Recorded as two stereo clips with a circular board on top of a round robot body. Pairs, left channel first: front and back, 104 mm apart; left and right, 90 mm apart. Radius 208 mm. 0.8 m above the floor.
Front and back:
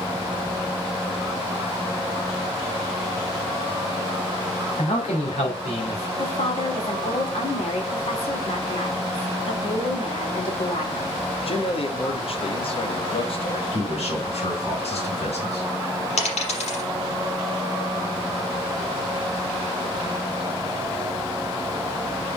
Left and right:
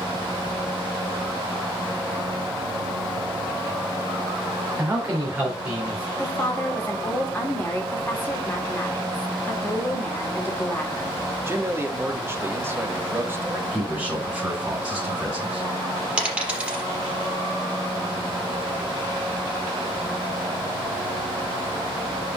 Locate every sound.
4.8 s a man speaking: 15° right, 3 m
6.2 s a woman speaking: 20° left, 3 m
11.5 s a man speaking: 25° right, 1.8 m
13.7 s a man speaking: 10° right, 4.5 m
16.2 s a dropped coin: 15° right, 4.5 m